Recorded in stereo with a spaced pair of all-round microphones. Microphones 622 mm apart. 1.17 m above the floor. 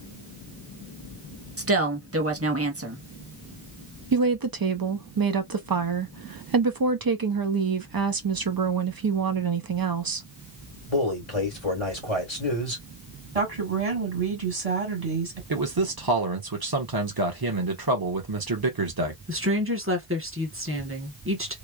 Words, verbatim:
Still, there was no answer. He laid the table, made up the fire, and before taking her leave, asked Mister Berwin if he wanted anything else. Bully place for a nice quiet snooze. Doctor Brand would read you Saturdays. It was this tolerance which sometimes got him into trouble with Mister Bickersdyke. The strangers left their steeds standing, each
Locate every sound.
1.6 s a woman speaking: 20° right (ahead or behind), 1.0 m
4.1 s a woman speaking: 40° right (ahead or behind), 0.5 m
10.9 s a man speaking: 60° left (ahead or behind), 1.2 m
13.3 s a woman speaking: 70° right (ahead or behind), 1.5 m
15.5 s a man speaking: 35° right (ahead or behind), 0.8 m
19.3 s a woman speaking: 20° right (ahead or behind), 1.1 m